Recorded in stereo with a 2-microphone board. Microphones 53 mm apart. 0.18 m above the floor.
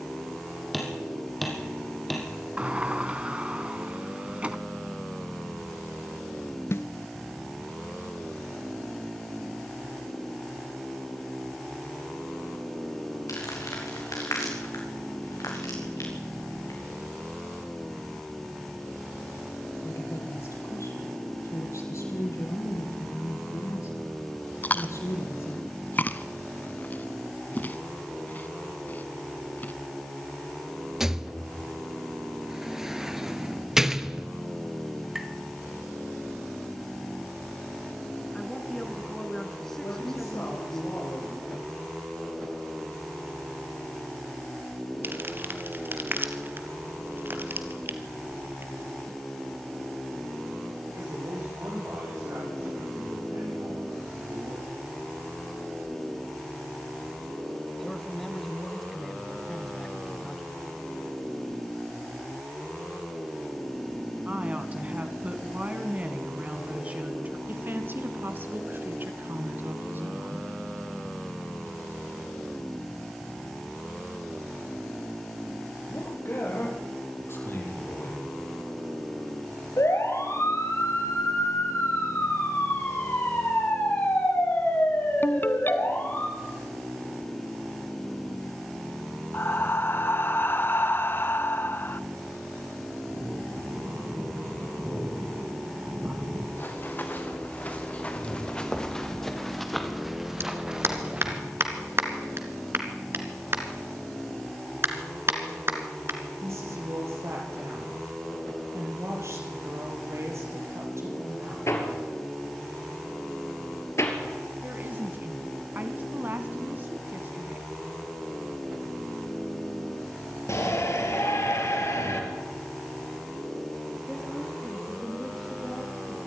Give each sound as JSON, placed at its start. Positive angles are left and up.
{"t": 0.7, "sound": "hammering", "side_deg": 0, "distance_m": 4.0}
{"t": 2.6, "sound": "a sliding door", "side_deg": -20, "distance_m": 0.8}
{"t": 6.7, "sound": "a snare drum", "side_deg": 50, "distance_m": 0.5}
{"t": 13.3, "sound": "crumpling", "side_deg": 80, "distance_m": 4.5}
{"t": 19.8, "sound": "a woman speaking", "side_deg": 70, "distance_m": 5.5}
{"t": 24.6, "sound": "chewing", "side_deg": 35, "distance_m": 0.8}
{"t": 31.0, "sound": "a rattle", "side_deg": -10, "distance_m": 0.8}
{"t": 35.1, "sound": "tapping", "side_deg": -10, "distance_m": 1.7}
{"t": 38.3, "sound": "a woman speaking", "side_deg": 10, "distance_m": 2.5}
{"t": 39.8, "sound": "a woman speaking", "side_deg": 60, "distance_m": 5.0}
{"t": 45.0, "sound": "crumpling", "side_deg": -40, "distance_m": 1.5}
{"t": 50.9, "sound": "a man speaking", "side_deg": -75, "distance_m": 8.0}
{"t": 57.8, "sound": "a man speaking", "side_deg": 10, "distance_m": 1.0}
{"t": 64.2, "sound": "a woman speaking", "side_deg": -25, "distance_m": 1.6}
{"t": 67.5, "sound": "a woman speaking", "side_deg": -40, "distance_m": 1.7}
{"t": 75.9, "sound": "a man speaking", "side_deg": 50, "distance_m": 6.0}
{"t": 79.8, "sound": "a siren", "side_deg": 65, "distance_m": 3.0}
{"t": 85.2, "sound": "a ringtone", "side_deg": 40, "distance_m": 0.9}
{"t": 89.3, "sound": "breathing", "side_deg": 40, "distance_m": 0.7}
{"t": 93.1, "sound": "breathing", "side_deg": -40, "distance_m": 7.0}
{"t": 96.6, "sound": "running footsteps", "side_deg": 40, "distance_m": 3.5}
{"t": 100.4, "sound": "a clap", "side_deg": -45, "distance_m": 2.0}
{"t": 106.4, "sound": "a woman speaking", "side_deg": -55, "distance_m": 5.5}
{"t": 111.7, "sound": "hammering", "side_deg": 60, "distance_m": 3.5}
{"t": 114.6, "sound": "a woman speaking", "side_deg": -35, "distance_m": 1.2}
{"t": 120.5, "sound": "a shout", "side_deg": 60, "distance_m": 3.5}
{"t": 124.1, "sound": "a woman speaking", "side_deg": 5, "distance_m": 3.0}